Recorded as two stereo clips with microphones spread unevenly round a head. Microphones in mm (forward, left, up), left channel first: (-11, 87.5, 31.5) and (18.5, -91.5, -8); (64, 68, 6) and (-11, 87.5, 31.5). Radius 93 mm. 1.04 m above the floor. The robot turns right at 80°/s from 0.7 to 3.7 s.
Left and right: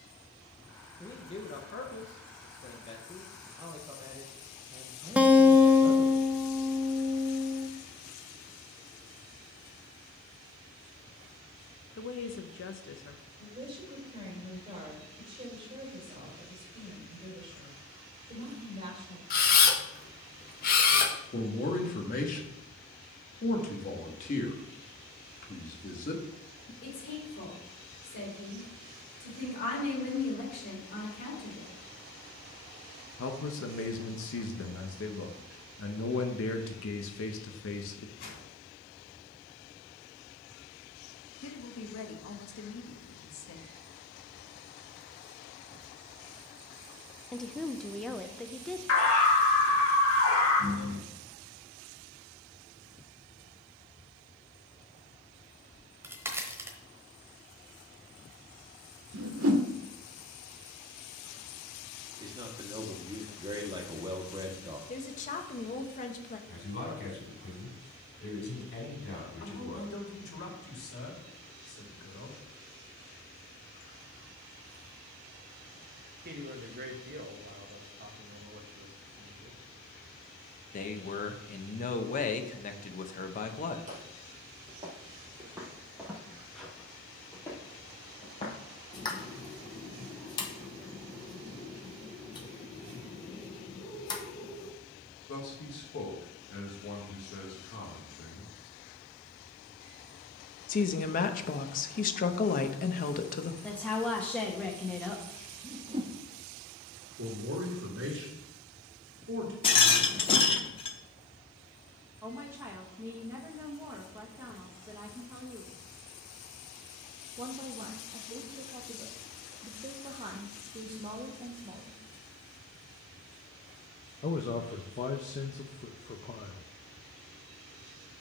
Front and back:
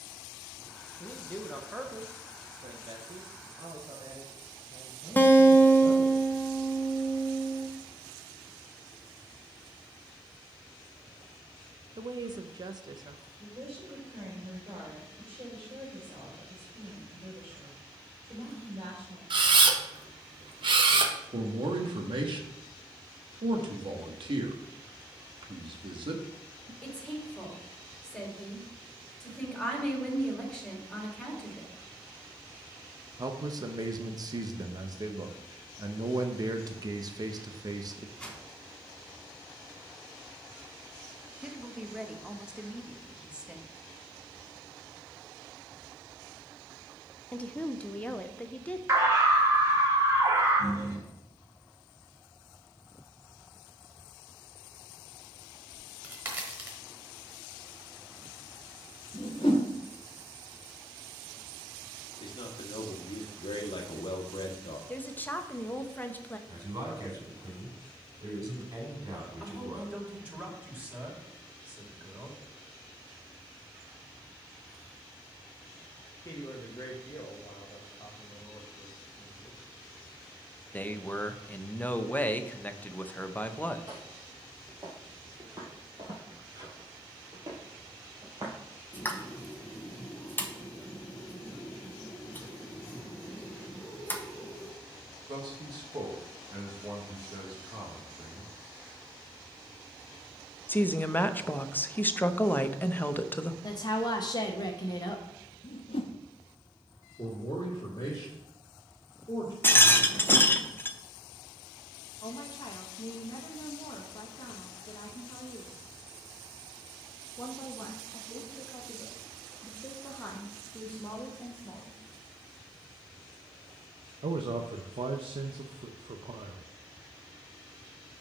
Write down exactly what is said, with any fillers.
We didn't do it on purpose, but that's it. I always thought that is. The ways of justice are. The bishop returned in the dark, and she assured herself of his being leadership. The national. For more information or to volunteer, please visit. It's hateful, said he, to think I may win the election on account of it. Helpless amazement seized them as they looked, and no one dared to gaze face to face. It will be ready almost immediately, he said. And to whom do we owe it that he did? Mm-hmm. There's a chop in the old French play. As you might guess, there isn't any doubt which it was. I don't interrupt you, sir, said the girl. He learned a great deal while I was talking to Lord. They were in no way connected with her by blood. Thus he spoke, as one who says common things. Seizing a matchbox, he struck a light and held it to them. That's how I should reckon it up. For more information, or oh, my child, may you never know more of Black Donald than I can tell you. One by one, I hold the copy book. The space behind grew smaller and smaller. I was offered five cents a foot for pile.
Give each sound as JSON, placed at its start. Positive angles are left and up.
{"t": 1.0, "sound": "a man speaking", "azimuth_deg": 10, "distance_m": 0.9}
{"t": 5.2, "sound": "a guitar", "azimuth_deg": -20, "distance_m": 0.7}
{"t": 12.0, "sound": "a woman speaking", "azimuth_deg": 125, "distance_m": 0.8}
{"t": 13.4, "sound": "a woman speaking", "azimuth_deg": -145, "distance_m": 3.0}
{"t": 19.3, "sound": "a camera shutter", "azimuth_deg": 145, "distance_m": 1.2}
{"t": 21.3, "sound": "a man speaking", "azimuth_deg": 150, "distance_m": 1.5}
{"t": 26.8, "sound": "a woman speaking", "azimuth_deg": 65, "distance_m": 3.0}
{"t": 33.2, "sound": "a man speaking", "azimuth_deg": 120, "distance_m": 0.9}
{"t": 38.2, "sound": "a whoosh", "azimuth_deg": 65, "distance_m": 3.5}
{"t": 41.4, "sound": "a woman speaking", "azimuth_deg": 85, "distance_m": 1.2}
{"t": 47.3, "sound": "a woman speaking", "azimuth_deg": -5, "distance_m": 0.6}
{"t": 48.9, "sound": "a scream", "azimuth_deg": 115, "distance_m": 3.0}
{"t": 55.7, "sound": "a crack", "azimuth_deg": -165, "distance_m": 1.0}
{"t": 59.1, "sound": "a whoosh", "azimuth_deg": -80, "distance_m": 1.0}
{"t": 62.2, "sound": "a man speaking", "azimuth_deg": -15, "distance_m": 1.4}
{"t": 64.9, "sound": "a woman speaking", "azimuth_deg": 45, "distance_m": 1.0}
{"t": 66.5, "sound": "a man speaking", "azimuth_deg": 130, "distance_m": 4.0}
{"t": 69.4, "sound": "a man speaking", "azimuth_deg": 90, "distance_m": 3.0}
{"t": 76.2, "sound": "a man speaking", "azimuth_deg": -60, "distance_m": 1.4}
{"t": 80.7, "sound": "a man speaking", "azimuth_deg": 45, "distance_m": 0.9}
{"t": 83.9, "sound": "footsteps", "azimuth_deg": -135, "distance_m": 2.5}
{"t": 88.9, "sound": "a pop", "azimuth_deg": 25, "distance_m": 1.1}
{"t": 95.3, "sound": "a man speaking", "azimuth_deg": 130, "distance_m": 1.6}
{"t": 100.7, "sound": "a woman speaking", "azimuth_deg": 50, "distance_m": 0.8}
{"t": 103.6, "sound": "a woman speaking", "azimuth_deg": 15, "distance_m": 0.9}
{"t": 105.6, "sound": "a whoosh", "azimuth_deg": -15, "distance_m": 0.6}
{"t": 107.2, "sound": "a man speaking", "azimuth_deg": -80, "distance_m": 2.0}
{"t": 109.6, "sound": "a rattle", "azimuth_deg": 60, "distance_m": 0.7}
{"t": 112.2, "sound": "a woman speaking", "azimuth_deg": -10, "distance_m": 1.2}
{"t": 117.4, "sound": "a woman speaking", "azimuth_deg": -55, "distance_m": 0.8}
{"t": 124.2, "sound": "a man speaking", "azimuth_deg": 155, "distance_m": 0.6}